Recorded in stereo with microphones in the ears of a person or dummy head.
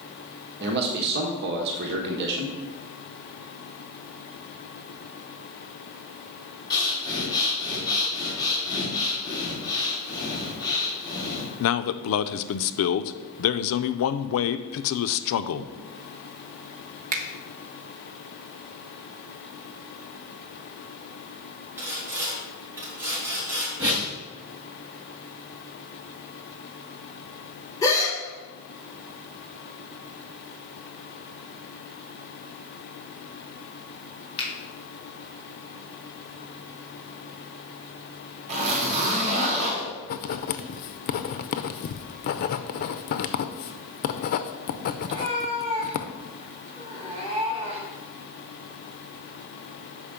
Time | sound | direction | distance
0.6 | a man speaking | 60° right (ahead or behind) | 1.3 m
6.7 | breathing | 15° left (ahead or behind) | 3 m
11.6 | a man speaking | 70° left (ahead or behind) | 0.5 m
17.1 | a finger snap | 45° right (ahead or behind) | 0.7 m
21.8 | sawing | 15° right (ahead or behind) | 3 m
23.8 | a whoosh | 20° right (ahead or behind) | 4 m
27.8 | a gasp | 15° left (ahead or behind) | 1.8 m
34.4 | a finger snap | 25° left (ahead or behind) | 2 m
38.5 | a zipper | 40° right (ahead or behind) | 2.5 m
40.0 | writing | 45° left (ahead or behind) | 0.6 m
45.0 | a cat meowing | 35° right (ahead or behind) | 2.5 m